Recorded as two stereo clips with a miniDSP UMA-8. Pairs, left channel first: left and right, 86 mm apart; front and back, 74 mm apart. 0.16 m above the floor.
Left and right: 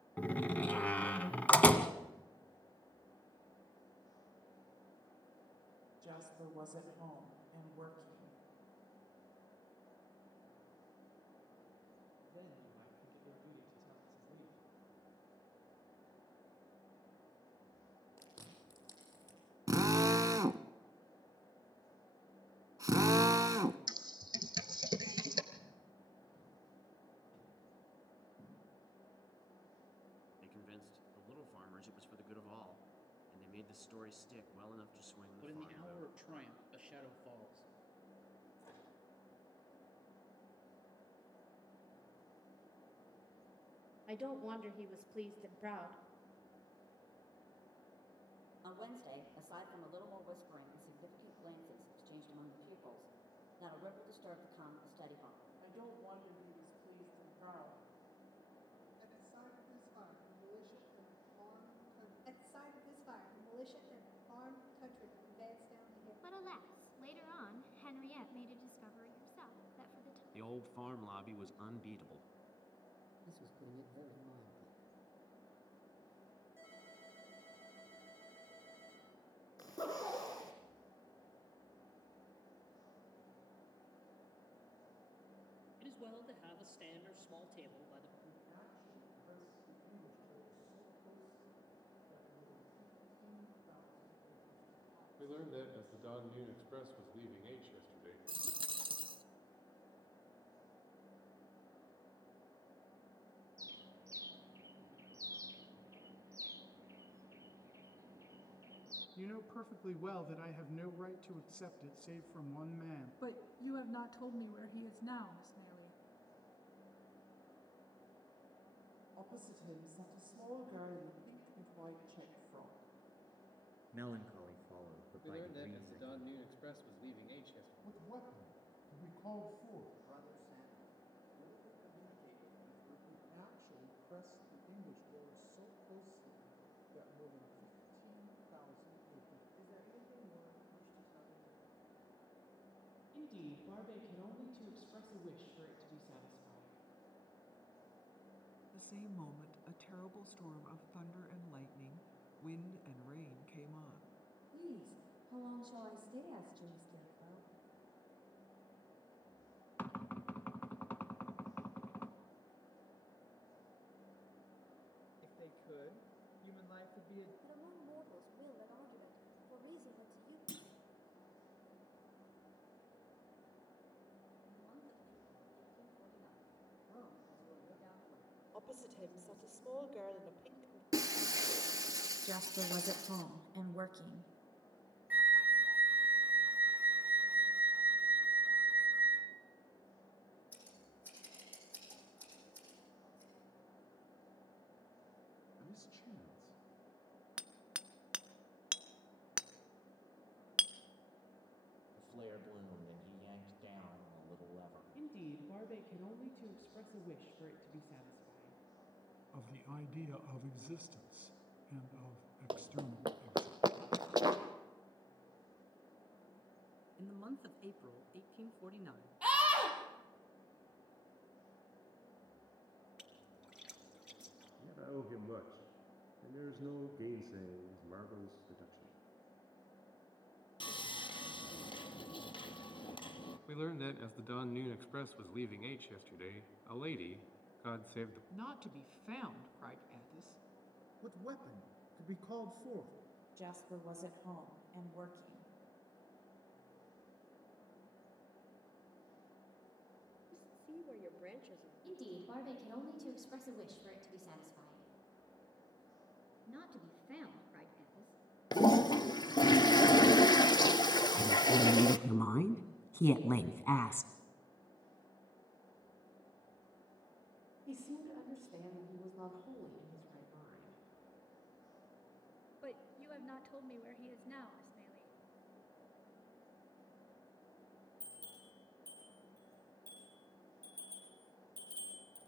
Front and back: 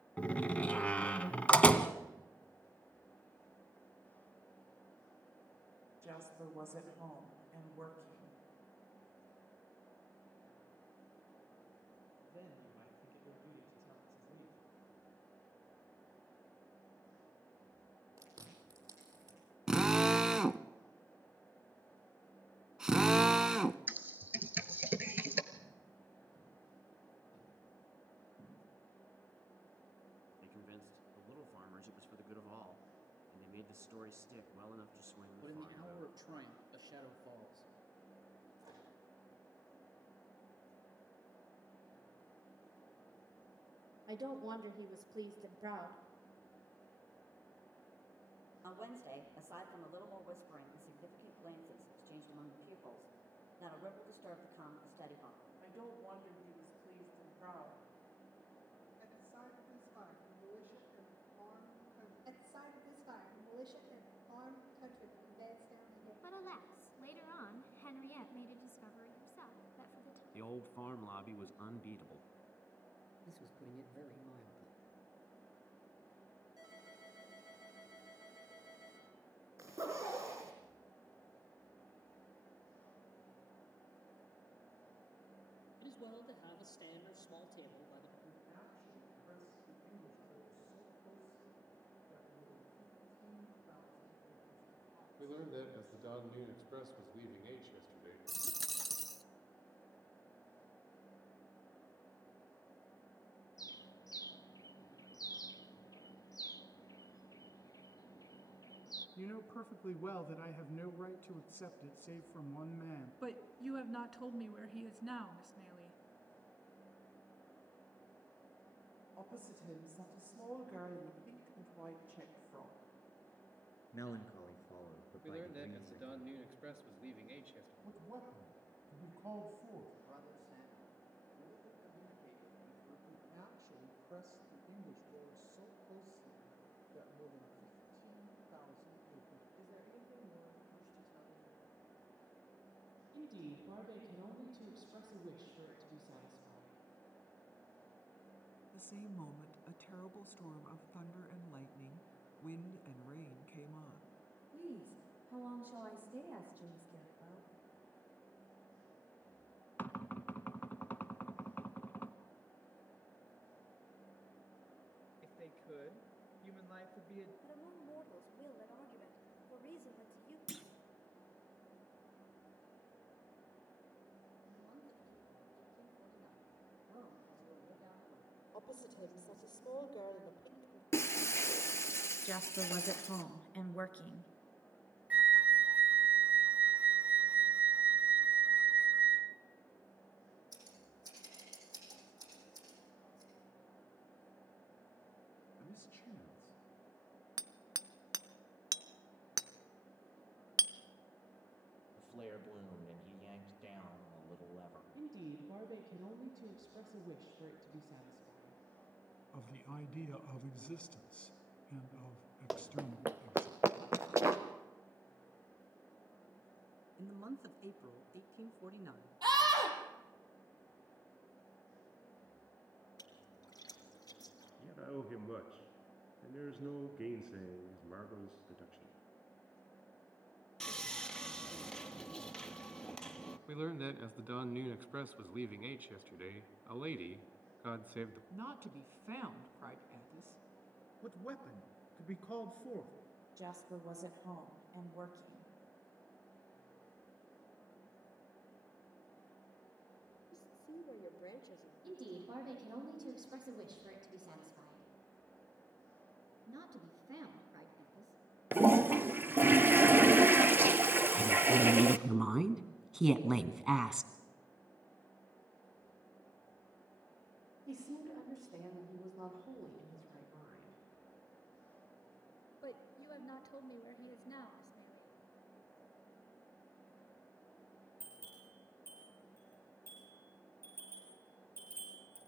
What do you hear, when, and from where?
0.2 s a door slam: 45° left, 1.2 m
6.0 s a woman speaking: 125° right, 7.5 m
12.2 s a man speaking: 130° right, 5 m
18.2 s chewing: 145° left, 6.5 m
19.7 s a drill: 100° right, 0.7 m
23.9 s typing on a keyboard: 115° right, 1.1 m
25.5 s footsteps: 175° left, 10 m; by 28.6 s 175° right, 11 m
30.4 s a man speaking: straight behind, 1.8 m
35.4 s a man speaking: 165° right, 2.5 m
38.6 s a microwave: 150° left, 9.5 m
44.1 s a woman speaking: 165° right, 3 m
48.6 s a woman speaking: 130° right, 4.5 m
55.6 s a woman speaking: 120° right, 8.5 m
59.0 s a woman speaking: 115° right, 8.5 m
62.2 s a woman speaking: straight behind, 6 m
66.2 s a woman speaking: 30° left, 1.9 m
70.3 s a man speaking: 5° left, 1.2 m
73.2 s a man speaking: 85° right, 2.5 m
76.6 s a ringtone: 150° right, 5.5 m
79.6 s a zipper: 135° left, 6 m
85.8 s a man speaking: 10° right, 3.5 m
88.2 s a woman speaking: 130° right, 10 m
95.2 s a man speaking: 165° right, 4.5 m
98.3 s a dropped coin: 90° right, 0.7 m
103.6 s a bird: 35° right, 0.6 m
109.2 s a man speaking: 20° left, 1.2 m
113.2 s a woman speaking: 95° left, 2.0 m
119.2 s a woman speaking: 110° right, 9.5 m
123.9 s a man speaking: 35° right, 2.5 m
125.2 s a man speaking: 120° left, 2 m
127.8 s a man speaking: 130° left, 4.5 m
130.1 s a man speaking: 145° right, 8 m
133.1 s a woman speaking: 140° right, 5 m
139.5 s a woman speaking: 155° right, 9 m
143.1 s a woman speaking: 165° left, 5.5 m
148.7 s a woman speaking: 35° left, 1.3 m
154.5 s a woman speaking: 115° right, 8 m
159.8 s knocking: 40° left, 1.1 m
165.2 s a woman speaking: 105° left, 1.8 m
167.4 s a woman speaking: 65° right, 4 m
170.5 s a clunk: 95° left, 1.9 m
174.4 s a man speaking: 160° left, 7.5 m
178.5 s a woman speaking: straight ahead, 3.5 m
180.9 s breaking glass: 50° right, 1.5 m
182.2 s a woman speaking: 65° right, 1.9 m
185.1 s a flute: 135° right, 0.5 m
190.5 s scissors: 160° left, 7.5 m
195.6 s a man speaking: 45° left, 2 m
197.4 s hammering: 165° right, 0.6 m
202.0 s a man speaking: 100° right, 4.5 m
204.9 s a woman speaking: 155° left, 3 m
209.3 s a man speaking: 45° right, 1.7 m
212.5 s running footsteps: 90° right, 0.5 m; by 214.4 s 130° right, 2.5 m
217.0 s a man speaking: 150° right, 1.4 m
219.2 s a scream: 165° right, 5 m
223.0 s a splash: 5° right, 3 m
224.6 s a man speaking: 105° right, 2.0 m
230.6 s sawing: 80° left, 1.5 m
233.5 s a man speaking: 140° left, 1.2 m
238.3 s a woman speaking: 165° right, 1.9 m
241.0 s a man speaking: 70° right, 2 m
243.4 s a woman speaking: 145° right, 4.5 m
250.3 s a woman speaking: 10° right, 3.5 m
251.8 s a woman speaking: straight behind, 7 m
256.5 s a woman speaking: 160° right, 2.5 m
258.5 s a toilet flushing: 125° left, 0.8 m
261.1 s a woman speaking: 105° left, 1.2 m
267.7 s a woman speaking: 145° right, 9.5 m
272.6 s a woman speaking: 15° left, 3 m
278.0 s a bell: 130° right, 7 m